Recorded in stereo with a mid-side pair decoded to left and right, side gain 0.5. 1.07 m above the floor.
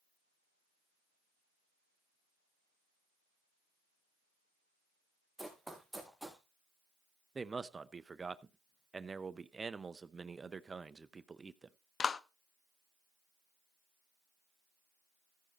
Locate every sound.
5.4 s running footsteps: 5° right, 3.5 m
7.3 s a man speaking: 25° right, 0.7 m
12.0 s a clap: 40° left, 0.8 m